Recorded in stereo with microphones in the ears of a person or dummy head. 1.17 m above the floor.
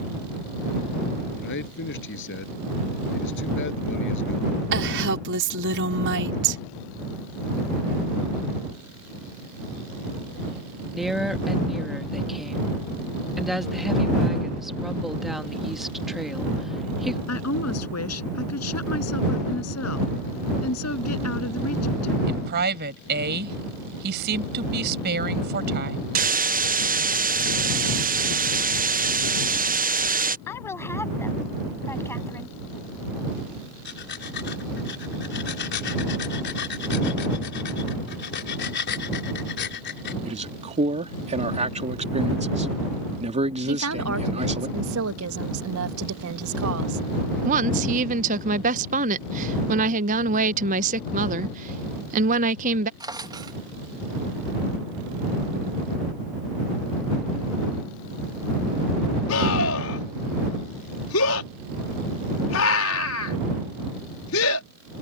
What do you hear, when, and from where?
1.3 s a man speaking: 65° left (ahead or behind)
4.7 s a woman speaking: 65° right (ahead or behind)
10.9 s a woman speaking: 5° right (ahead or behind)
17.3 s a woman speaking: 90° left
22.3 s a woman speaking: 55° right (ahead or behind)
26.1 s a hiss: 40° right (ahead or behind)
30.5 s a woman speaking: 15° left (ahead or behind)
33.9 s breathing: 60° left (ahead or behind)
40.2 s a man speaking: 30° right (ahead or behind)
43.7 s a woman speaking: 70° right (ahead or behind)
47.5 s a woman speaking: 45° right (ahead or behind)
53.0 s a drawer: 20° right (ahead or behind)
59.3 s a scream: 75° left (ahead or behind)